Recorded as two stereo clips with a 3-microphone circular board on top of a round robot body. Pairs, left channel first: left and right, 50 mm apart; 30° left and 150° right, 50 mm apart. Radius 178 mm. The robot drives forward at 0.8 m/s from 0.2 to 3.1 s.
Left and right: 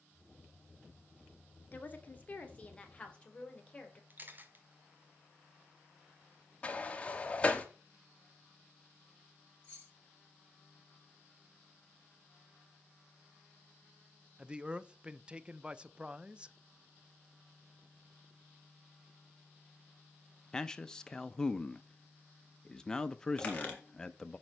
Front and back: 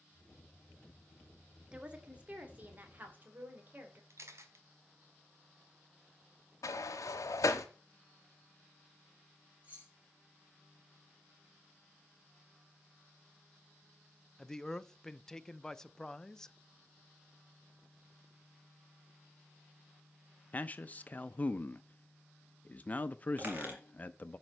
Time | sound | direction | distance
1.7 | a woman speaking | 140° left | 1.7 m
4.1 | a camera shutter | 140° right | 1.7 m
6.6 | a sliding door | 25° left | 0.7 m
9.6 | keys jangling | 150° left | 6.5 m
14.4 | a man speaking | 40° right | 0.8 m
20.5 | a man speaking | 25° left | 0.7 m
23.4 | a squeak | 155° left | 2.5 m